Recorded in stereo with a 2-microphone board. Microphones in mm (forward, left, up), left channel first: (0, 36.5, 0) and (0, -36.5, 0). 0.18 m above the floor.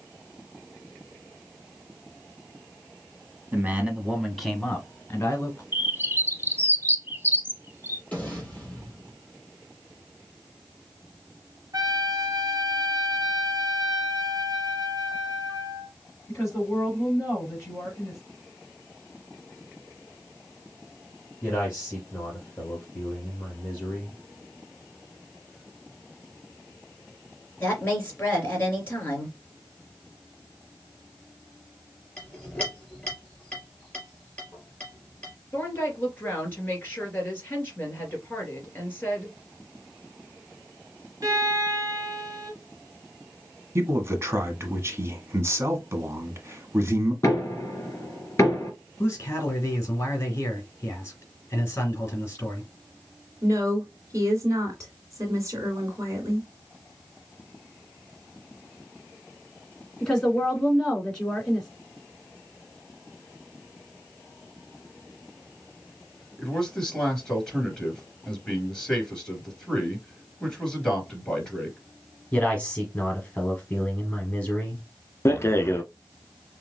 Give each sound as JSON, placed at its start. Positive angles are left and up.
{"t": 3.5, "sound": "a man speaking", "side_deg": -25, "distance_m": 1.3}
{"t": 5.7, "sound": "a bird", "side_deg": -30, "distance_m": 0.8}
{"t": 8.1, "sound": "an explosion", "side_deg": 20, "distance_m": 3.0}
{"t": 11.7, "sound": "a trumpet", "side_deg": -60, "distance_m": 1.6}
{"t": 16.3, "sound": "a woman speaking", "side_deg": 35, "distance_m": 4.0}
{"t": 21.4, "sound": "a man speaking", "side_deg": 30, "distance_m": 2.5}
{"t": 27.6, "sound": "a woman speaking", "side_deg": 30, "distance_m": 3.0}
{"t": 32.2, "sound": "a clink", "side_deg": 20, "distance_m": 3.0}
{"t": 35.5, "sound": "a woman speaking", "side_deg": 25, "distance_m": 2.5}
{"t": 41.2, "sound": "a violin", "side_deg": -55, "distance_m": 2.0}
{"t": 43.8, "sound": "a man speaking", "side_deg": -40, "distance_m": 1.2}
{"t": 47.2, "sound": "knocking", "side_deg": 40, "distance_m": 3.0}
{"t": 49.0, "sound": "a man speaking", "side_deg": 35, "distance_m": 2.5}
{"t": 53.4, "sound": "a woman speaking", "side_deg": -45, "distance_m": 2.5}
{"t": 60.0, "sound": "a woman speaking", "side_deg": 10, "distance_m": 2.5}
{"t": 66.4, "sound": "a man speaking", "side_deg": 10, "distance_m": 3.0}
{"t": 72.3, "sound": "a man speaking", "side_deg": 20, "distance_m": 1.1}
{"t": 75.2, "sound": "a rattle", "side_deg": 35, "distance_m": 0.6}